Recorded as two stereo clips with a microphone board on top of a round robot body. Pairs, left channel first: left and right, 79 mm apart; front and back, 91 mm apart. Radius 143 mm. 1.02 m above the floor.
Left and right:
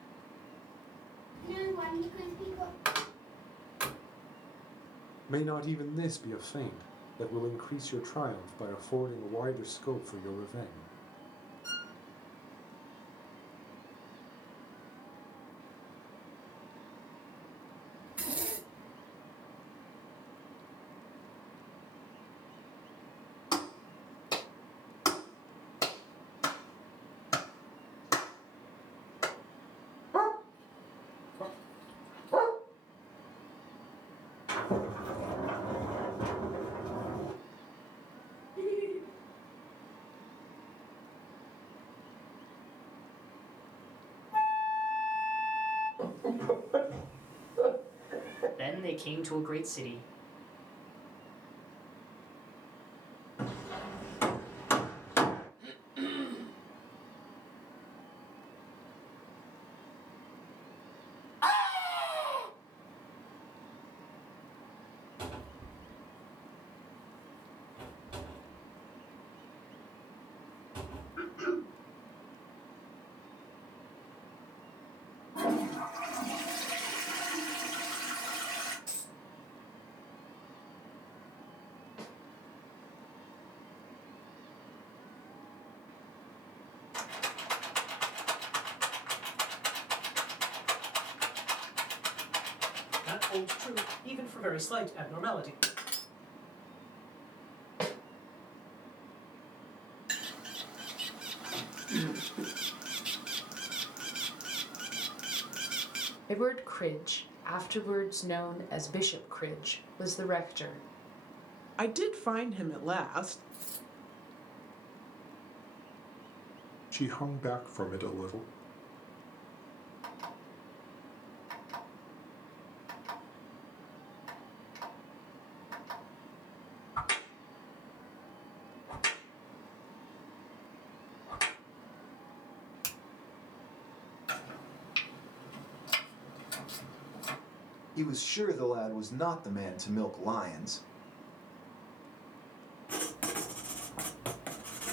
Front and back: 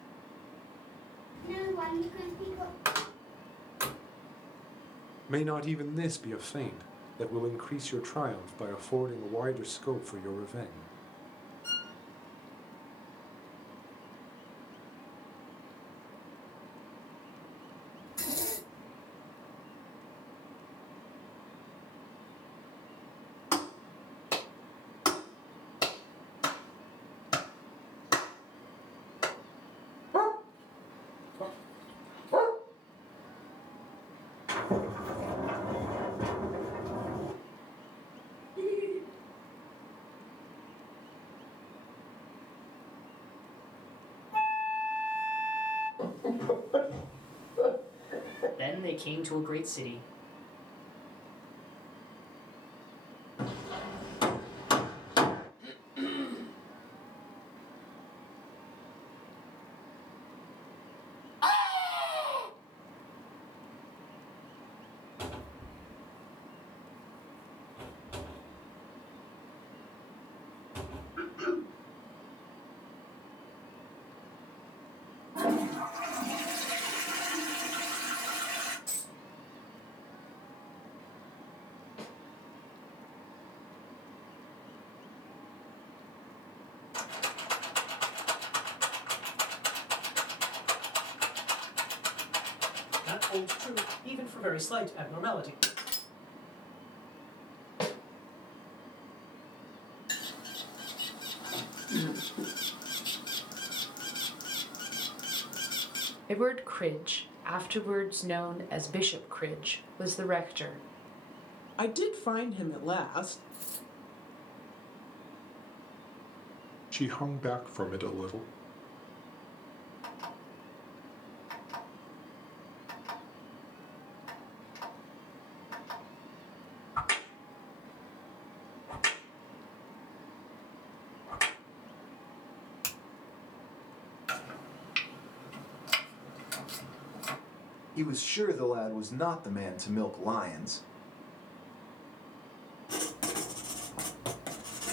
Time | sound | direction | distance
1.4 | a child speaking | 60° right | 0.7 m
2.9 | a cupboard door | 150° right | 0.9 m
5.3 | a man speaking | 85° left | 0.5 m
11.6 | a violin | 55° left | 1.0 m
18.1 | a zipper | 25° right | 0.7 m
23.5 | a clap | 65° left | 1.1 m
25.1 | a clap | 45° left | 1.3 m
30.1 | a dog barking | 15° left | 0.6 m
34.5 | a sliding door | 120° left | 0.8 m
38.6 | laughter | 145° left | 0.7 m
44.3 | a flute | 20° right | 1.3 m
46.0 | laughter | 25° right | 1.0 m
48.6 | a man speaking | straight ahead | 1.4 m
53.4 | hammering | 30° left | 0.8 m
55.6 | throat clearing | 60° right | 0.8 m
61.4 | a scream | 30° left | 0.9 m
65.2 | a cupboard door | 110° right | 0.7 m
71.2 | throat clearing | 55° left | 0.8 m
75.3 | a toilet flushing | 125° left | 0.6 m
78.9 | a dropped coin | 65° right | 0.9 m
82.0 | a snare drum | straight ahead | 1.3 m
86.9 | a rattle | 10° left | 1.5 m
93.0 | a man speaking | 15° left | 1.5 m
95.6 | breaking glass | 25° left | 0.6 m
97.8 | a snare drum | 20° left | 1.6 m
100.1 | a bird | 15° right | 0.6 m
106.3 | a woman speaking | 115° left | 0.7 m
111.8 | a woman speaking | 10° right | 0.5 m
113.5 | a dropped coin | 20° left | 0.9 m
116.9 | a man speaking | 70° left | 0.6 m
120.0 | an alarm clock | 50° right | 1.2 m
127.0 | a crack | 60° left | 1.1 m
132.8 | a finger snap | 55° left | 0.8 m
134.3 | chopping | 90° left | 1.3 m
138.0 | a man speaking | 60° left | 0.8 m
142.9 | writing | 25° left | 0.7 m